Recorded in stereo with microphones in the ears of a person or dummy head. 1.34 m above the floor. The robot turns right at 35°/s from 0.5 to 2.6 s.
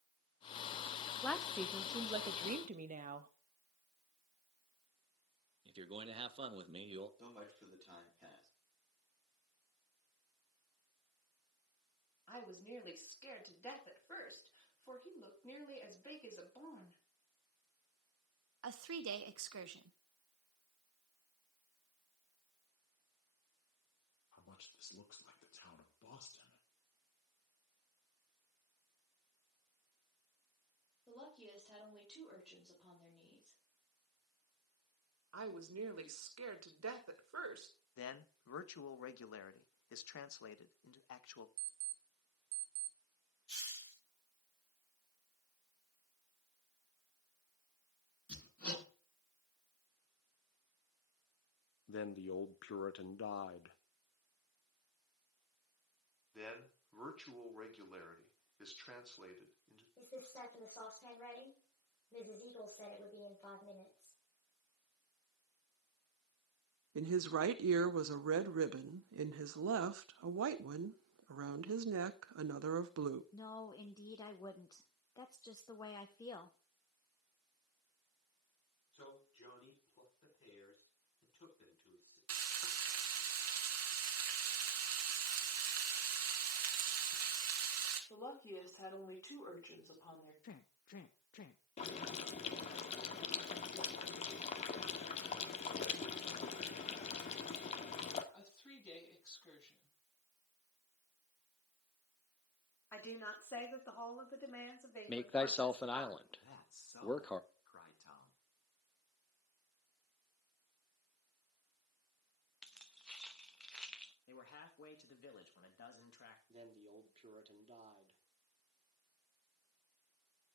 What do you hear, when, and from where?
1.2 s a woman speaking: 170° left, 1.0 m; by 3.3 s 145° right, 1.0 m
5.7 s a man speaking: 30° right (ahead or behind), 1.0 m
7.2 s a man speaking: 5° right (ahead or behind), 3.5 m
12.3 s a woman speaking: 15° left (ahead or behind), 8 m
18.6 s a woman speaking: 65° right (ahead or behind), 1.0 m
24.3 s a man speaking: 70° left (ahead or behind), 1.6 m
31.1 s a woman speaking: 5° right (ahead or behind), 4.5 m
35.3 s a woman speaking: 75° right (ahead or behind), 1.8 m
38.0 s a man speaking: 75° left (ahead or behind), 1.0 m
41.6 s an alarm clock: 35° right (ahead or behind), 1.2 m
43.5 s a hiss: 30° left (ahead or behind), 4.5 m
48.3 s hammering: 10° left (ahead or behind), 8 m
51.9 s a man speaking: 60° left (ahead or behind), 0.9 m
56.3 s a man speaking: centre (ahead or behind), 3 m
60.0 s a woman speaking: 15° left (ahead or behind), 5 m
67.0 s a woman speaking: 70° right (ahead or behind), 0.6 m
73.3 s a woman speaking: 20° left (ahead or behind), 0.9 m
78.9 s a man speaking: 35° left (ahead or behind), 4.5 m
82.3 s frying: 70° right (ahead or behind), 1.2 m
88.1 s a woman speaking: 20° left (ahead or behind), 4.5 m
90.4 s a man speaking: 40° left (ahead or behind), 0.7 m
91.8 s boiling: 35° left (ahead or behind), 1.6 m
98.3 s a woman speaking: 15° left (ahead or behind), 7.5 m
102.9 s a woman speaking: 15° left (ahead or behind), 3.5 m
105.1 s a man speaking: 10° left (ahead or behind), 0.5 m
106.4 s a man speaking: 60° left (ahead or behind), 1.9 m
112.6 s keys jangling: 5° left (ahead or behind), 0.9 m
114.3 s a man speaking: 55° left (ahead or behind), 2.5 m
116.5 s a man speaking: 30° right (ahead or behind), 2.5 m